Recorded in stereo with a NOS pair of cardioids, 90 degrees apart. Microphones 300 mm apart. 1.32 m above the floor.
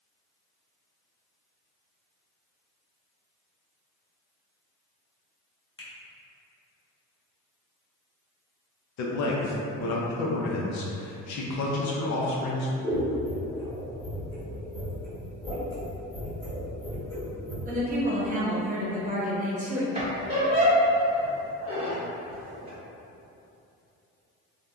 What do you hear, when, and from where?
5.8 s a finger snap: 15° left, 0.8 m
9.0 s a man speaking: 70° left, 0.6 m
12.8 s scissors: 5° left, 1.1 m
17.7 s a woman speaking: 25° right, 0.8 m
19.9 s a squeak: 20° right, 1.0 m